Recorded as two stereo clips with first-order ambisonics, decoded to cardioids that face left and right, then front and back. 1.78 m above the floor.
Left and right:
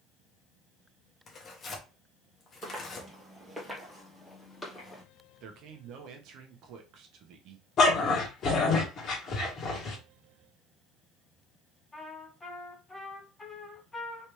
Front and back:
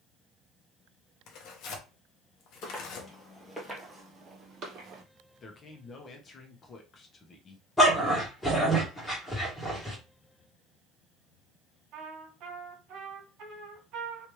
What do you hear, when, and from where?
1.3 s tearing paper: 30° left, 1.0 m
2.6 s footsteps: 40° right, 2 m; by 5.0 s 160° left, 2 m
5.4 s a man speaking: 65° right, 0.9 m
7.8 s a dog barking: 75° left, 1.5 m
11.9 s a trumpet: 165° left, 2.5 m